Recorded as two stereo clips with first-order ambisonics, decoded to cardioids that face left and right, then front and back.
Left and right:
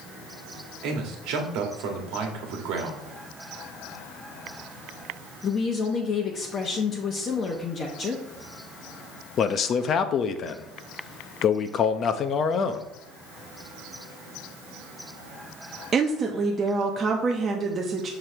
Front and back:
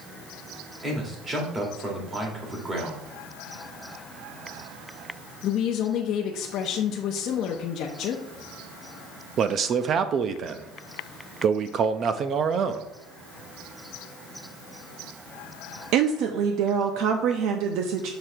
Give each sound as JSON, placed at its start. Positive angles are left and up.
{"t": 0.8, "sound": "a man speaking", "azimuth_deg": -110, "distance_m": 1.9}
{"t": 5.4, "sound": "a woman speaking", "azimuth_deg": 30, "distance_m": 0.8}
{"t": 9.4, "sound": "a man speaking", "azimuth_deg": 135, "distance_m": 0.5}
{"t": 15.9, "sound": "a woman speaking", "azimuth_deg": -155, "distance_m": 0.7}